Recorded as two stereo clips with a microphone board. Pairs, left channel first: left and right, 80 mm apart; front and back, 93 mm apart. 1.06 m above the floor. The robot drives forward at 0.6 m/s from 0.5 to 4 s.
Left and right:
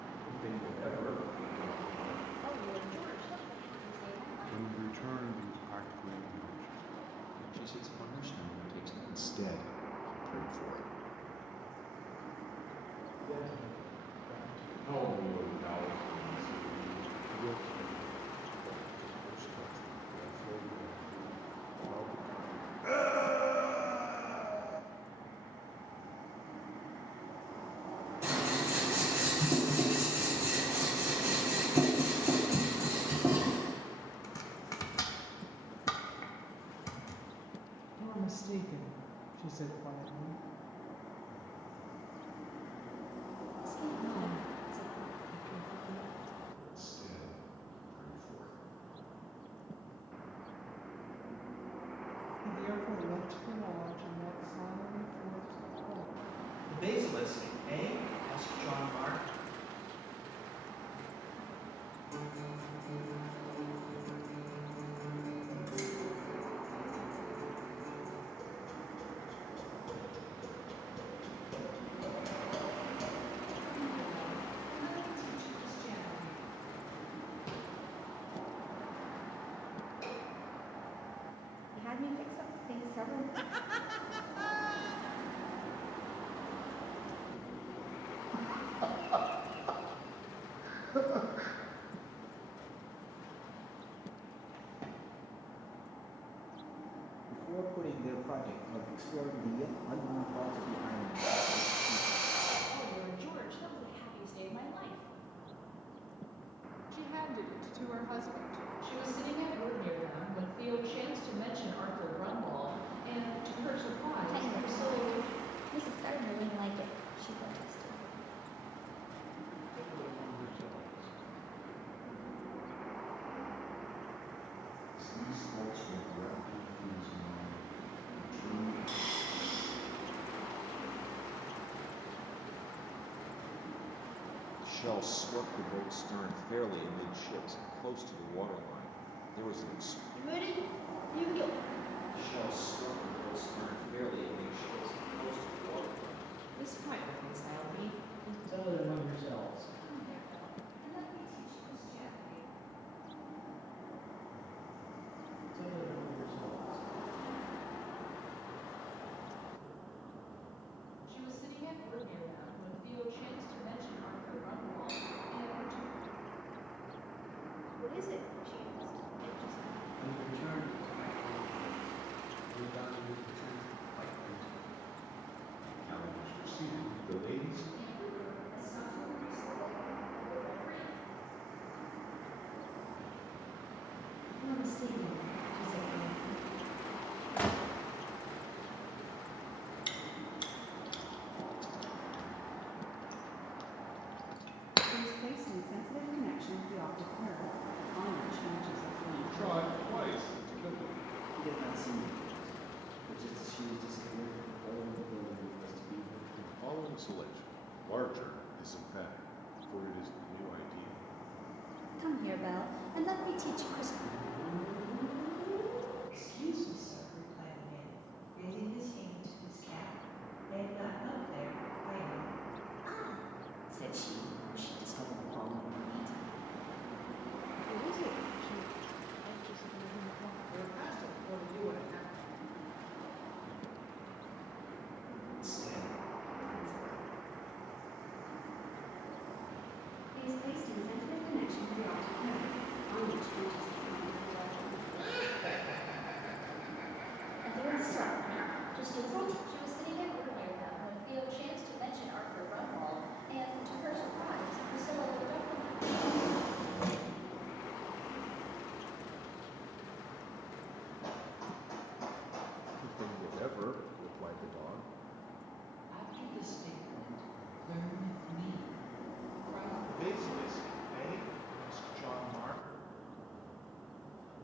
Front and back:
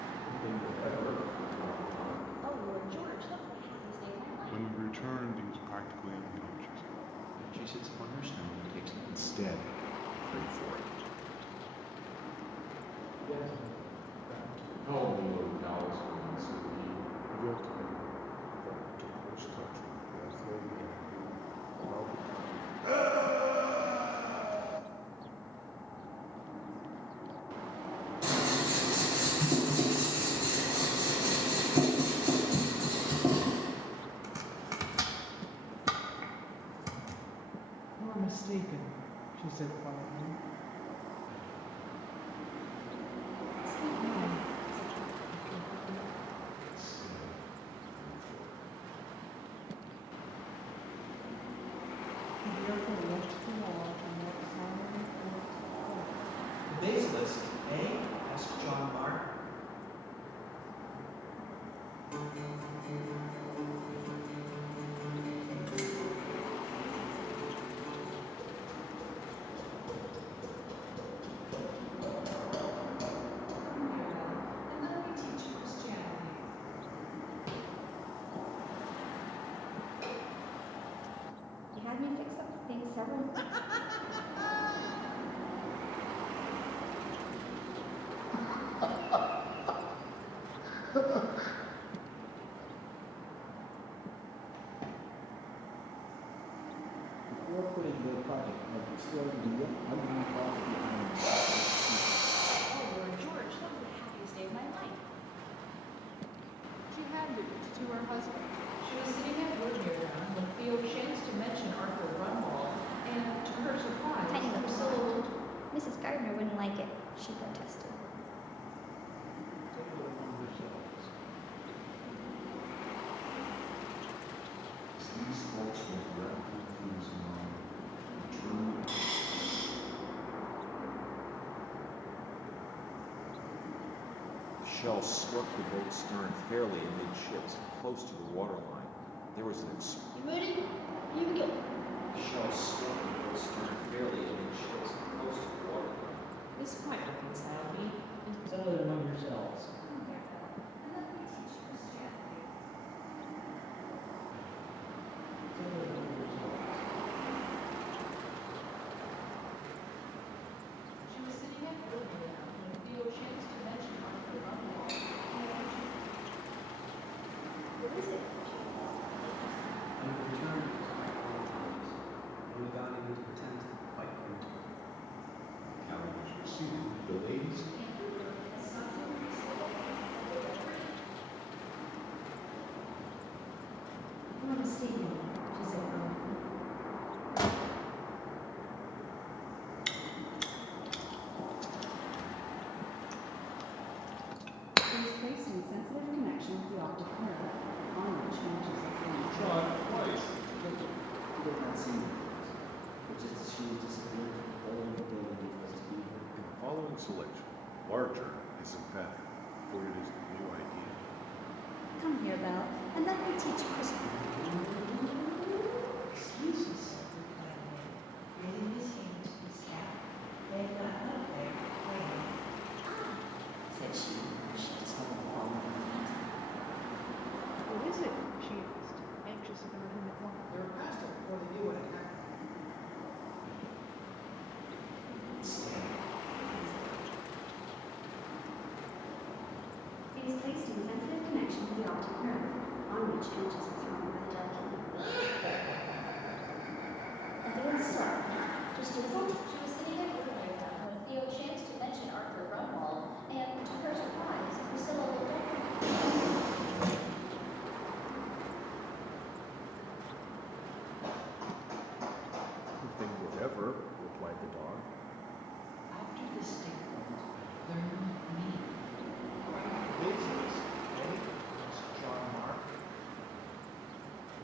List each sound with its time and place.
0.2 s a man speaking: 20° right, 3.5 m; by 2.2 s 25° right, 2.5 m
2.4 s a woman speaking: 135° right, 0.9 m; by 4.6 s 160° right, 1.6 m
4.5 s a man speaking: 75° right, 0.5 m
7.5 s a man speaking: 105° left, 0.9 m
9.1 s a man speaking: 65° left, 0.5 m
13.2 s a man speaking: 55° right, 1.5 m
14.8 s a man speaking: 135° left, 1.8 m
17.3 s a man speaking: 125° right, 0.7 m
22.8 s a shout: 150° left, 1.0 m
28.2 s scissors: 145° right, 1.9 m
34.2 s chopping: 130° left, 0.6 m
38.0 s a woman speaking: 65° left, 0.9 m
43.6 s a woman speaking: 110° left, 1.2 m
46.7 s a man speaking: 175° left, 3 m
52.4 s a woman speaking: 35° right, 1.4 m
56.7 s a man speaking: 160° right, 1.9 m
62.1 s a guitar: 110° right, 0.7 m
68.4 s tapping: 175° right, 2.5 m
73.6 s a woman speaking: 150° left, 3.5 m
77.5 s a rattle: 125° left, 1.7 m
81.8 s a woman speaking: 155° right, 1.0 m
83.3 s laughter: straight ahead, 0.6 m
88.3 s laughter: 35° right, 0.9 m
94.5 s a crack: 140° right, 1.4 m
97.3 s a man speaking: 170° left, 0.6 m
101.1 s a drill: 165° left, 3 m
102.7 s a woman speaking: 100° left, 1.5 m
106.9 s a woman speaking: 130° right, 0.6 m
108.8 s a woman speaking: 105° right, 1.7 m
114.3 s a woman speaking: 85° right, 0.9 m
119.7 s a man speaking: 25° right, 0.9 m
124.9 s a man speaking: 85° left, 2 m
128.9 s a dropped coin: 70° left, 2.5 m
134.6 s a man speaking: 60° left, 0.6 m
140.2 s a child speaking: 25° left, 1.1 m
142.1 s a man speaking: 75° left, 2.5 m
146.6 s a woman speaking: 130° right, 1.3 m
148.5 s a man speaking: 125° left, 2.5 m
149.8 s a woman speaking: 65° left, 2.5 m
155.5 s a man speaking: 115° left, 3.5 m
161.1 s a woman speaking: 50° left, 3 m
164.9 s chewing: 95° left, 3 m
167.8 s a woman speaking: 165° right, 1.2 m
170.0 s a man speaking: 135° left, 1.8 m
175.6 s a man speaking: 40° left, 2.5 m
177.7 s a woman speaking: 85° left, 3.5 m
184.4 s a woman speaking: 60° left, 2.5 m
187.4 s a gunshot: 25° left, 0.8 m
189.9 s chewing: 80° left, 0.5 m
194.9 s a woman speaking: 175° right, 0.8 m
199.1 s a man speaking: 20° right, 1.2 m
201.4 s a man speaking: 170° left, 2.5 m
206.4 s a man speaking: 115° left, 0.7 m
212.0 s a woman speaking: 55° right, 0.8 m
214.0 s a whoosh: 75° left, 2 m
216.1 s a woman speaking: 45° left, 1.9 m
222.8 s a man speaking: 150° left, 1.2 m
227.7 s a woman speaking: 80° left, 0.6 m
230.5 s a man speaking: 30° right, 2 m
235.4 s a man speaking: 165° right, 2.5 m
240.2 s a woman speaking: 70° left, 3.5 m
244.9 s laughter: 170° right, 3 m
247.4 s a woman speaking: 20° right, 1.9 m
249.5 s a woman speaking: 45° right, 2.5 m
255.8 s a drawer: 130° left, 0.6 m
261.0 s running footsteps: 120° left, 1.9 m; by 263.5 s 130° left, 3.5 m
262.8 s a man speaking: 115° right, 0.6 m
265.9 s a woman speaking: 80° right, 1.6 m
269.9 s a man speaking: 170° left, 1.0 m